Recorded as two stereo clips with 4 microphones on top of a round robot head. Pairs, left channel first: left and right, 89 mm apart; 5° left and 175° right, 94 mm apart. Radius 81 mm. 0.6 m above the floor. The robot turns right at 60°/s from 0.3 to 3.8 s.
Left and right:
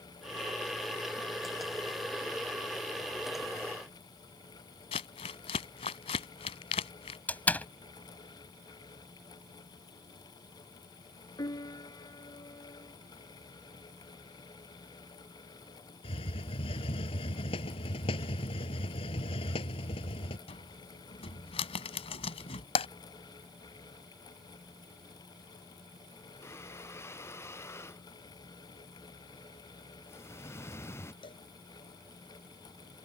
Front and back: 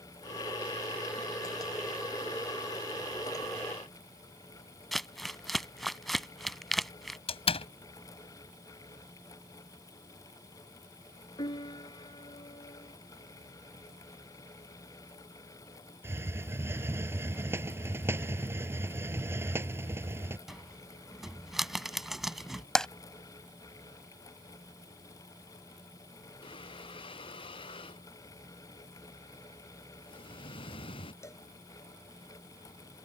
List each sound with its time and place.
4.9 s crumpling: 95° left
7.3 s a door slam: 15° left
11.4 s a piano: 45° left
16.0 s a hiss: 125° left
20.5 s a cupboard door: 100° left
22.8 s tapping: 90° left
26.4 s breathing: 30° left
31.2 s a cowbell: 65° left